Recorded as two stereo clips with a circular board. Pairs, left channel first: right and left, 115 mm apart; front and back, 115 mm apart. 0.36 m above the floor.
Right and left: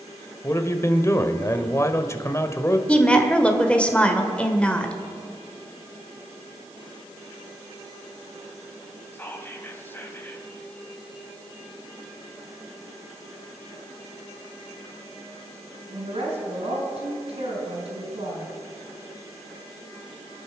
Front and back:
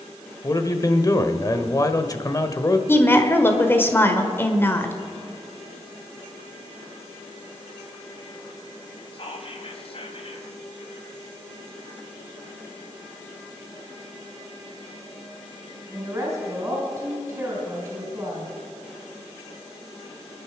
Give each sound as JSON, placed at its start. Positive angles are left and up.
{"t": 0.4, "sound": "a man speaking", "azimuth_deg": -40, "distance_m": 1.1}
{"t": 2.9, "sound": "a woman speaking", "azimuth_deg": -30, "distance_m": 1.5}
{"t": 9.1, "sound": "whispering", "azimuth_deg": -20, "distance_m": 2.5}
{"t": 15.9, "sound": "a woman speaking", "azimuth_deg": 110, "distance_m": 4.0}